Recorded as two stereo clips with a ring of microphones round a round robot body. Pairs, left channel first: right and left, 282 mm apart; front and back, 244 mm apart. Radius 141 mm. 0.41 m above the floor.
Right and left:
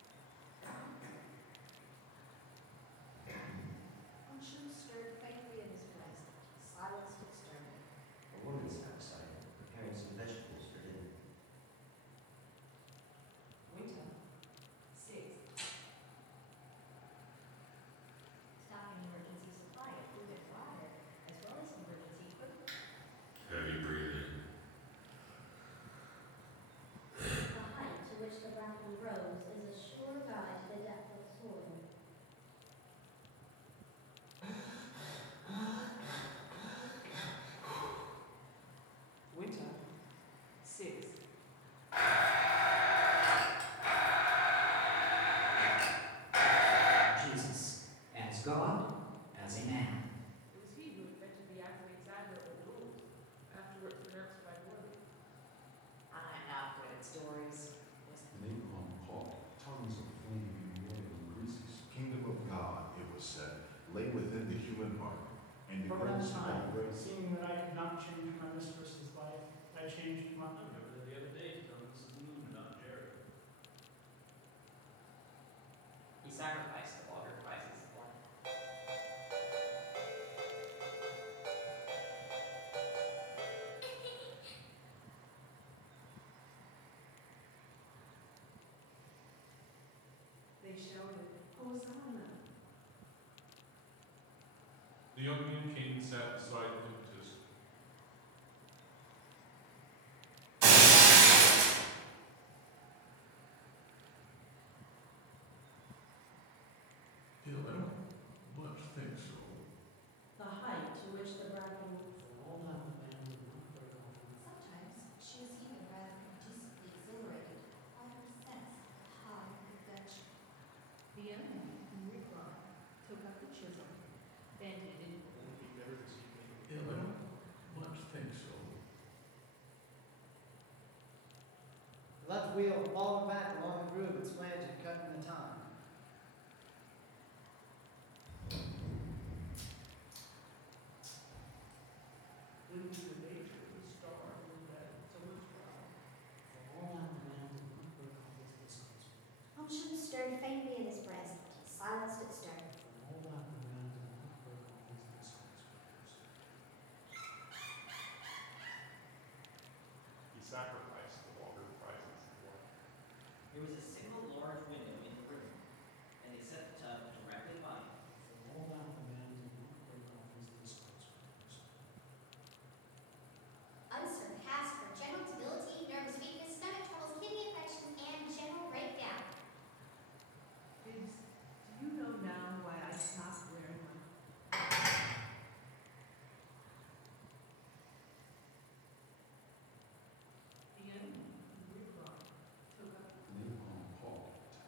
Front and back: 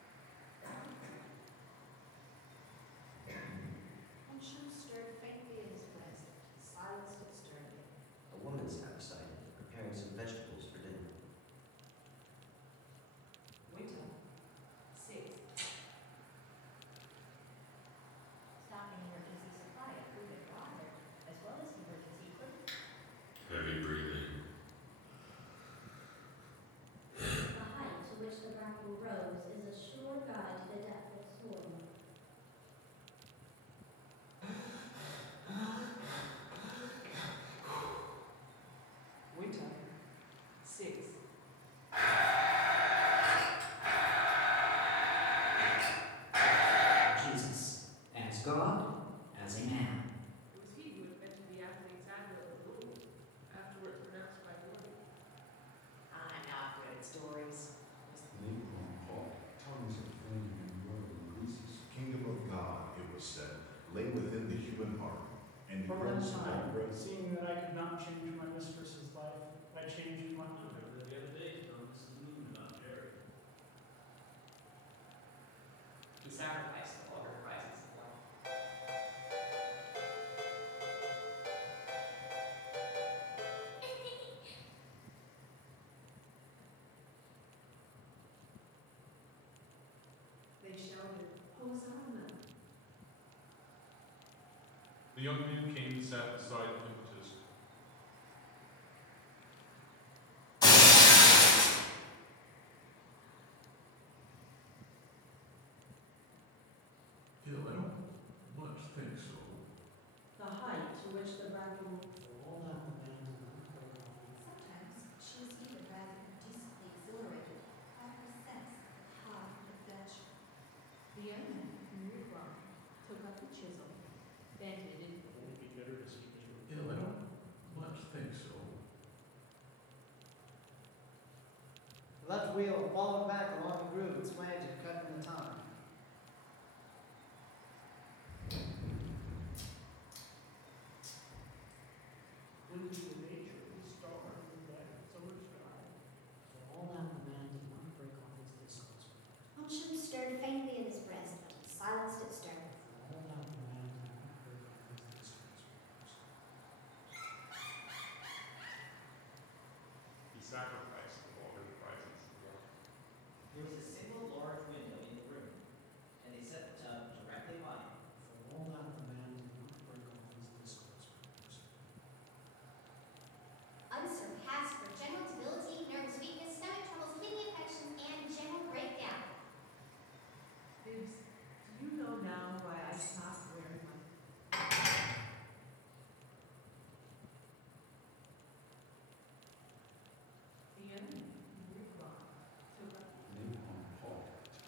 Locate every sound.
0.6 s a cough: 115° right, 1.6 m
4.3 s a woman speaking: 150° right, 0.9 m
8.3 s a man speaking: 90° left, 1.9 m
13.7 s a woman speaking: 130° left, 1.9 m
15.5 s tearing paper: straight behind, 0.8 m
18.6 s a woman speaking: 115° right, 2.0 m
22.7 s breathing: 45° left, 1.1 m
27.5 s a woman speaking: 155° right, 1.6 m
34.4 s breathing: 170° right, 1.5 m
39.3 s a woman speaking: 130° right, 0.8 m
41.9 s a blender: 100° right, 1.5 m
47.1 s a man speaking: 30° left, 1.2 m
50.5 s a woman speaking: 165° left, 1.0 m
56.1 s a woman speaking: 20° right, 1.1 m
58.3 s a man speaking: 5° right, 1.1 m
61.9 s a man speaking: 160° right, 1.2 m
65.9 s a man speaking: 110° left, 1.4 m
70.5 s a man speaking: 15° right, 1.1 m
76.2 s a man speaking: 165° left, 1.7 m
78.4 s a ringtone: 125° left, 1.4 m
83.8 s a giggle: 60° right, 0.6 m
90.6 s a woman speaking: 135° left, 1.5 m
95.2 s a man speaking: 95° left, 1.5 m
100.6 s breaking glass: 75° left, 0.9 m
107.4 s a man speaking: 135° right, 1.1 m
110.4 s a woman speaking: 65° right, 1.1 m
112.0 s a man speaking: 40° left, 1.4 m
114.4 s a woman speaking: 20° right, 1.3 m
121.2 s a woman speaking: 60° left, 0.8 m
125.2 s a man speaking: 45° left, 0.9 m
126.7 s a man speaking: 50° right, 1.4 m
132.2 s a man speaking: 65° left, 0.8 m
138.3 s chewing: 30° right, 1.2 m
142.7 s a man speaking: 100° left, 1.9 m
146.4 s a man speaking: 100° left, 0.9 m
149.6 s a woman speaking: 160° left, 0.9 m
152.7 s a man speaking: 150° right, 1.1 m
157.1 s a squeak: 105° left, 1.5 m
160.3 s a man speaking: 30° left, 1.0 m
163.5 s a man speaking: 70° right, 2.0 m
168.1 s a man speaking: 75° right, 1.7 m
173.9 s a woman speaking: 110° right, 1.6 m
180.8 s a woman speaking: 170° right, 1.1 m
182.9 s keys jangling: 105° right, 1.4 m
184.5 s dishes clattering: 20° right, 0.5 m
190.7 s a woman speaking: 55° right, 1.6 m
193.2 s a man speaking: 95° right, 1.7 m